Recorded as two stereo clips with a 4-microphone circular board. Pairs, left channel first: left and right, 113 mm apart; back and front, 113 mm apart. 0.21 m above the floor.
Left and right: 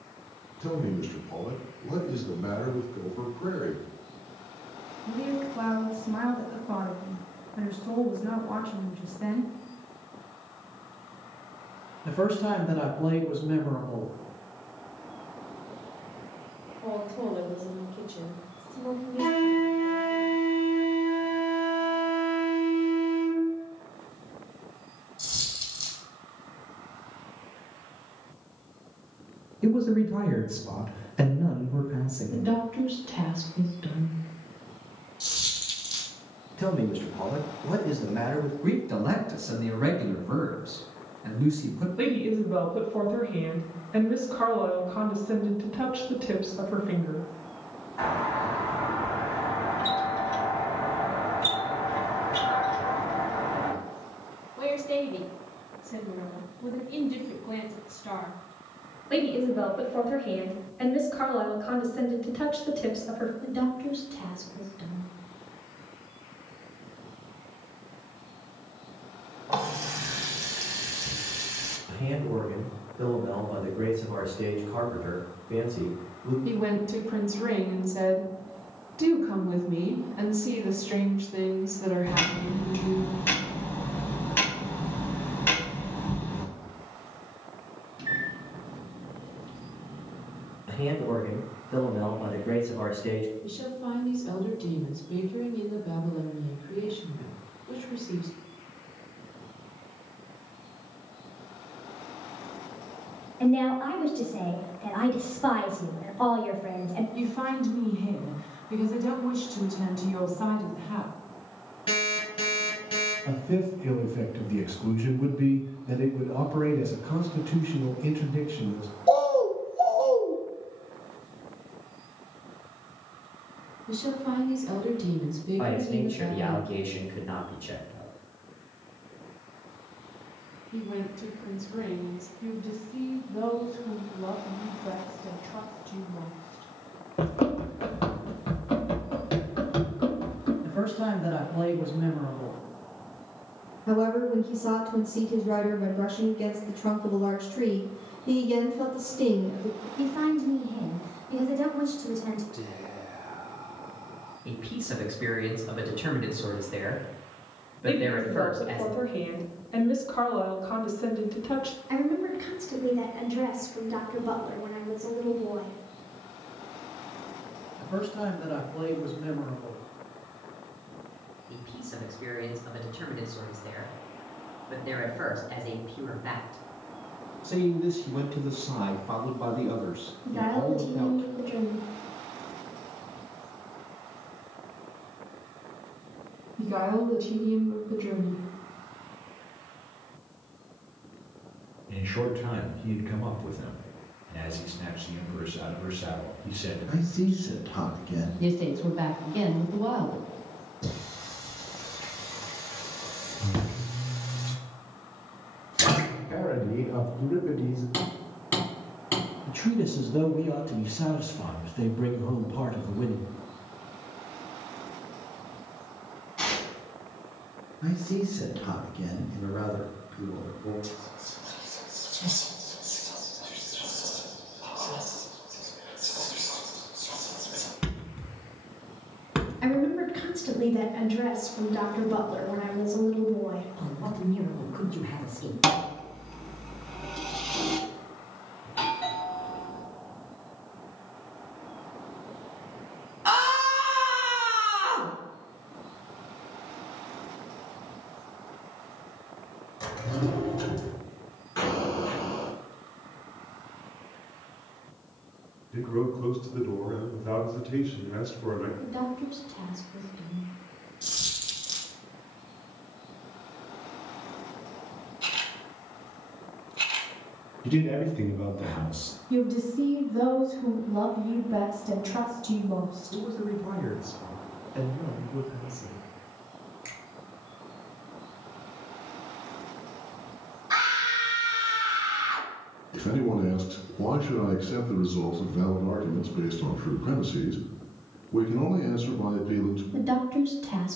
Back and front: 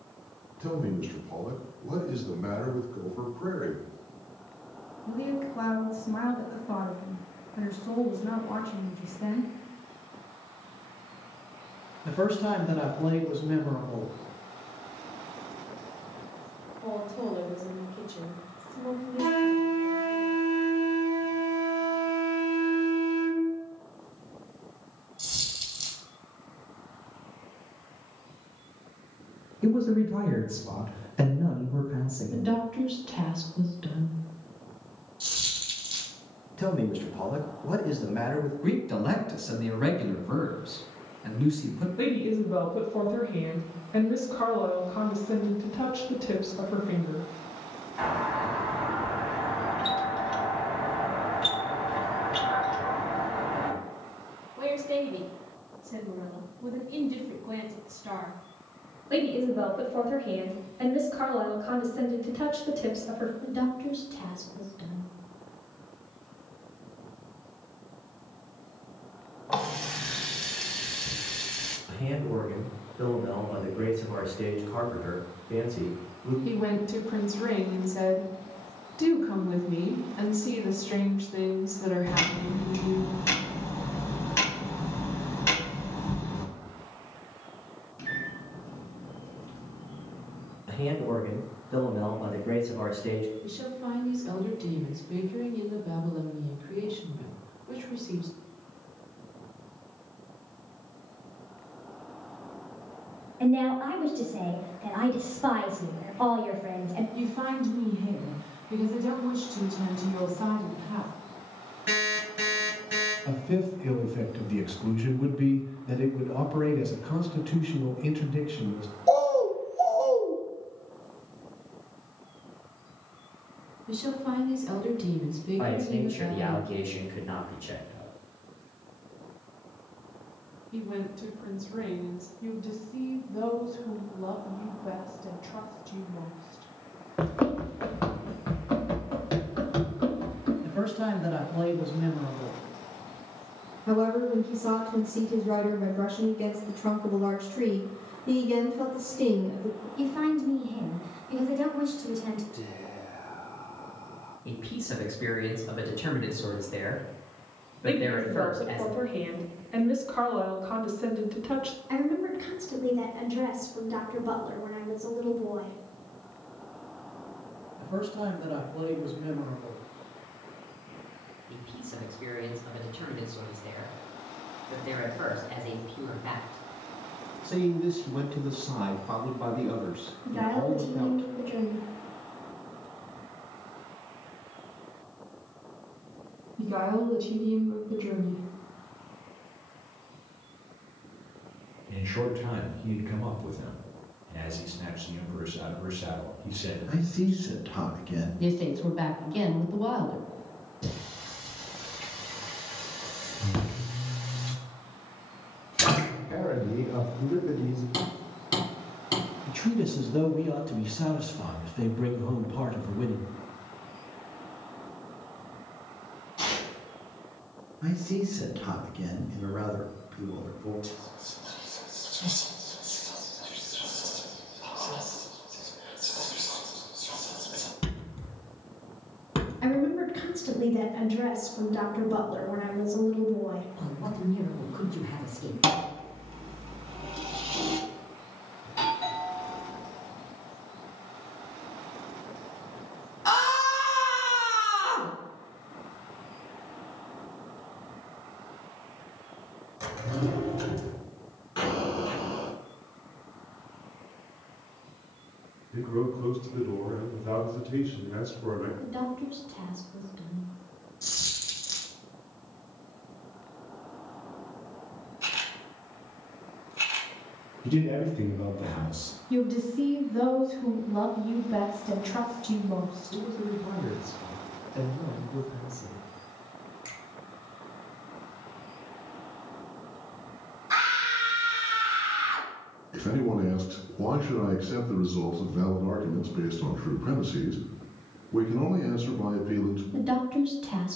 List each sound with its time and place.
0.6 s a man speaking: 55° left, 1.7 m; by 3.9 s 115° left, 2.5 m
5.1 s a woman speaking: 150° right, 1.1 m
12.1 s a man speaking: 130° left, 1.1 m
16.8 s a woman speaking: 150° right, 1.6 m
19.2 s a flute: 25° left, 1.3 m
25.2 s a dropped coin: 40° right, 1.4 m
29.6 s a man speaking: 160° right, 1.2 m
32.3 s a woman speaking: 70° right, 1.4 m
35.2 s a dropped coin: 40° left, 1.0 m
36.6 s a man speaking: 130° left, 1.0 m
38.6 s a man speaking: 90° right, 1.1 m
42.0 s a woman speaking: 160° right, 1.1 m
48.0 s a doorbell: 75° left, 1.5 m
54.6 s a woman speaking: 40° left, 1.7 m
59.1 s a woman speaking: 10° left, 1.6 m
63.4 s a woman speaking: 145° right, 1.9 m
69.5 s a running tap: 105° right, 0.7 m
71.9 s a man speaking: 115° right, 1.4 m
76.5 s a woman speaking: 135° right, 1.2 m
82.1 s ticking: 140° left, 0.6 m
88.0 s a microwave: 125° right, 1.8 m
90.7 s a man speaking: 140° left, 1.3 m
93.4 s a woman speaking: 85° left, 1.9 m
103.4 s a woman speaking: 35° left, 1.2 m
107.1 s a woman speaking: straight ahead, 1.6 m
111.9 s an alarm clock: 70° left, 1.8 m
113.2 s a man speaking: 100° right, 1.0 m
119.1 s a bird: 125° left, 0.7 m
123.9 s a woman speaking: 75° right, 1.4 m
125.6 s a man speaking: 135° left, 1.6 m
130.7 s a woman speaking: 80° left, 1.1 m
132.4 s a woman speaking: 150° left, 1.2 m
137.2 s running footsteps: 90° left, 0.5 m; by 140.5 s 135° left, 2.5 m
140.6 s a man speaking: 80° right, 1.0 m
143.9 s a woman speaking: 110° left, 1.6 m
150.0 s a woman speaking: 80° right, 1.3 m
152.5 s whispering: 120° right, 1.9 m
154.4 s a man speaking: 150° right, 1.4 m
157.8 s a woman speaking: 80° left, 1.2 m
161.9 s a woman speaking: 45° right, 1.4 m
167.8 s a man speaking: 10° left, 1.3 m
171.5 s a man speaking: 70° right, 1.8 m
177.4 s a man speaking: 65° right, 1.0 m
180.2 s a woman speaking: 50° right, 1.2 m
186.6 s a woman speaking: 40° right, 1.8 m
191.9 s a man speaking: 35° right, 1.4 m
196.9 s a man speaking: 100° left, 1.2 m
198.4 s a woman speaking: 90° right, 1.2 m
200.8 s singing: 95° left, 1.7 m
203.5 s a splash: 105° right, 1.5 m
206.1 s a man speaking: 140° left, 1.5 m
207.9 s hammering: 150° left, 1.7 m
209.5 s a man speaking: 110° left, 1.0 m
216.4 s tearing paper: 170° left, 1.2 m
217.8 s a man speaking: 85° left, 2.0 m
220.8 s whispering: 115° right, 1.5 m
227.8 s a thud: 170° right, 0.9 m
229.6 s a woman speaking: straight behind, 1.3 m
233.8 s a man speaking: 155° left, 1.9 m
235.6 s a thud: straight ahead, 0.8 m
238.7 s a doorbell: 140° left, 1.9 m
243.2 s a scream: 150° right, 1.2 m
249.8 s a drawer: 55° left, 1.3 m
251.6 s an explosion: 140° left, 1.2 m
255.7 s a man speaking: 5° right, 1.4 m
258.8 s a woman speaking: 60° right, 1.5 m
261.0 s a dropped coin: 125° left, 0.8 m
265.2 s a camera shutter: 60° right, 0.8 m
267.6 s a man speaking: 165° left, 1.8 m
269.3 s a woman speaking: 100° right, 1.6 m
273.1 s a man speaking: 175° right, 1.5 m
276.9 s a finger snap: 35° right, 1.7 m
280.7 s a scream: 50° right, 1.5 m
282.9 s a man speaking: 75° left, 1.8 m
289.9 s a woman speaking: 70° right, 1.1 m